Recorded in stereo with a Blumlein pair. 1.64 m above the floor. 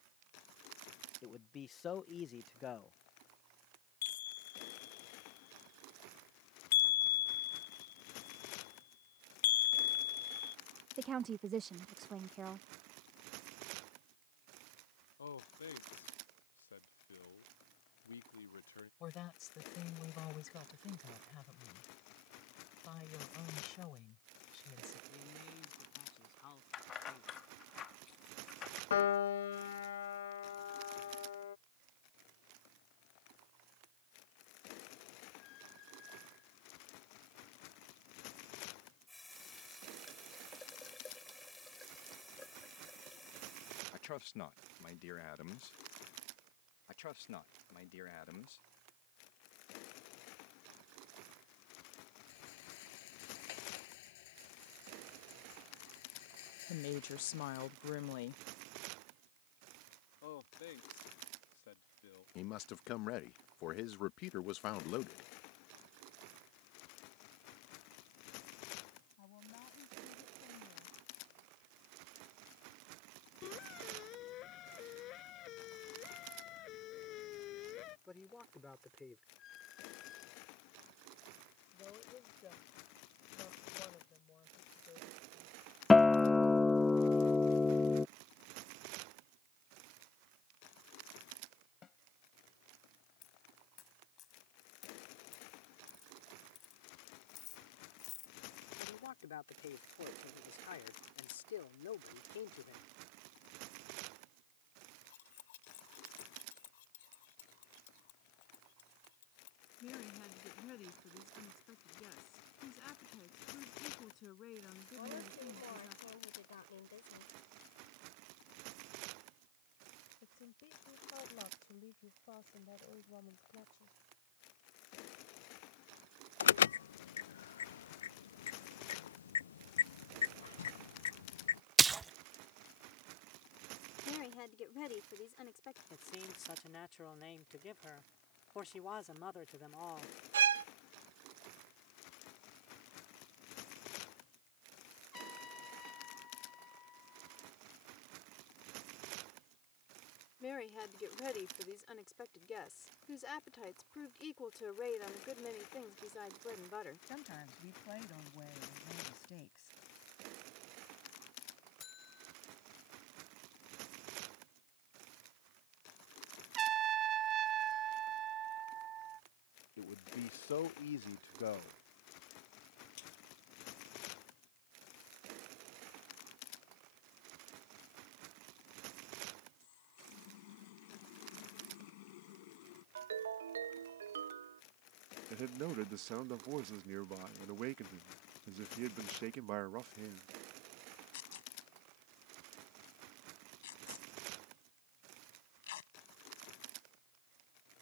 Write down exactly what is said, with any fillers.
It would be so easy to go. The county physician, explained Carol. Oh, thanks, said Phil, weakly returning. Or that's the thing we've always got to think of, haven't we? By your own showing, she insisted. I trust not, my dear Adams. I trust not, my dear Adams. The Major smiled grimly. Oh, thanks, said Phil. He must have come ready, for his repeater was found loaded. I will not receive it from you. But he walked about the pavement. Though it was done, not one of them wanted to go to sleep. About the paved court when he was tired, and still nobody came to him. Mary had to get ready for these unexpected guests, whose appetites proved equal to a raid on a good many things. One or two more came who did not mean business. It seemed beastly hard luck to leave you fast in that old woman's clutches. Had to get ready for these unexpected. It seemed such a natural name to give her, for she was a mother to them all. Mary had to get ready for these unexpected guests, whose appetites proved equal to a raid on a good many things besides bread and butter. Sometimes we played on the way and made mistakes. It would be so easy to go. It had noted the sound of voices nearby and awakened him, as if he had been shaken by a rough hand.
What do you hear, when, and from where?
1.2 s a man speaking: 25° left
4.0 s a chime: 55° left
11.0 s a woman speaking: 20° right
15.2 s a man speaking: 70° left
19.0 s a woman speaking: 35° left
25.1 s a man speaking: 40° left
26.7 s keys jangling: 30° left
28.9 s a piano: 60° left
35.4 s a squeak: 40° left
39.1 s a running tap: 10° left
43.9 s a man speaking: 45° left
46.9 s a man speaking: 50° left
52.3 s a rattle: 50° left
56.7 s a woman speaking: 50° left
60.2 s a man speaking: 55° left
62.4 s a man speaking: 40° left
69.2 s a woman speaking: 50° left
73.4 s a squeak: 35° left
78.1 s a man speaking: 10° left
79.4 s a squeak: 30° left
81.7 s a woman speaking: 30° left
85.9 s a guitar: 10° left
91.8 s a snare drum: 25° left
93.2 s a dropped coin: 35° left
98.8 s a man speaking: 60° left
105.1 s cutlery clinking: 55° left
109.8 s a woman speaking: 35° left
115.0 s a woman speaking: 60° left
120.2 s a woman speaking: 50° left
126.4 s an alarm: 65° left
131.8 s a splash: 10° right
134.1 s a woman speaking: 40° left
135.9 s a man speaking: 30° left
140.3 s a violin: 70° right
145.1 s a trumpet: 30° left
150.4 s a woman speaking: 25° left
157.1 s a woman speaking: 45° left
161.8 s a buzzer: 30° left
166.6 s a trumpet: 30° right
169.8 s a man speaking: 60° left
173.0 s a splash: 50° left
179.6 s a running tap: 50° left
182.9 s a ringtone: 70° right
185.3 s a man speaking: 40° right
191.1 s tearing paper: 60° left